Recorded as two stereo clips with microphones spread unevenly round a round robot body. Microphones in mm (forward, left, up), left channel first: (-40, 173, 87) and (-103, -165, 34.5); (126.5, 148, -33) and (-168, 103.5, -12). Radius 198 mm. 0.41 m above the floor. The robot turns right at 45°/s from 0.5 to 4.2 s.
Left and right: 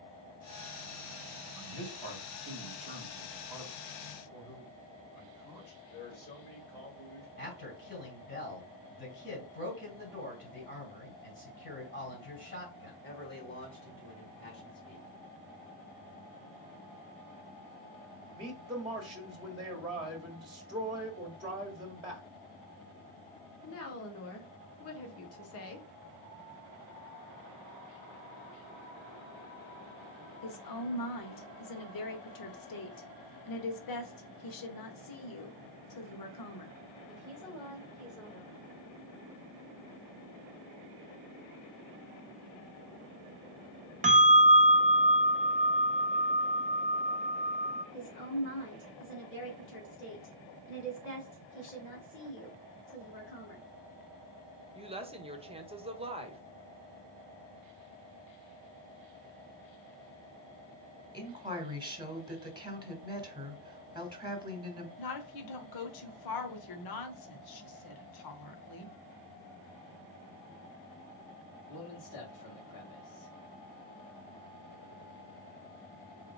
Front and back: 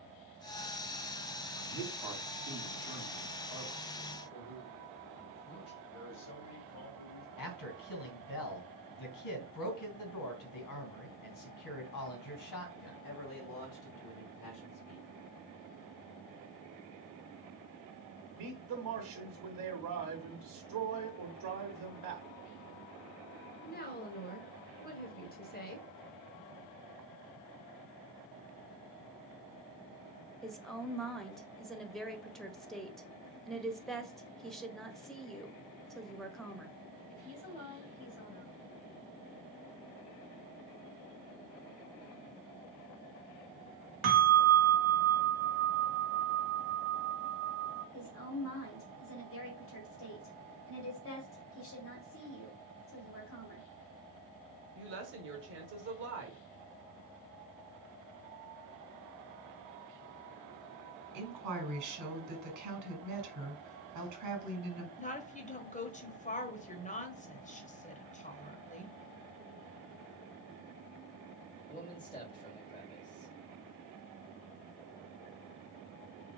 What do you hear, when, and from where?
1.6 s a man speaking: 105° right, 2.0 m; by 3.7 s 10° right, 2.0 m
4.3 s a man speaking: 25° left, 1.7 m
5.9 s a man speaking: 10° left, 2.5 m
7.4 s a man speaking: 15° left, 2.5 m
13.0 s a man speaking: 20° left, 2.5 m
18.3 s a man speaking: 165° right, 1.3 m
23.6 s a woman speaking: 40° left, 1.5 m
30.4 s a woman speaking: 95° left, 1.3 m
37.1 s a woman speaking: 15° right, 2.5 m
44.0 s a bell: 155° right, 1.1 m
47.9 s a woman speaking: 25° left, 2.0 m
54.8 s a woman speaking: 150° right, 1.1 m
61.1 s a woman speaking: 170° right, 1.8 m
65.0 s a woman speaking: 70° left, 1.3 m
71.7 s a man speaking: 75° left, 1.5 m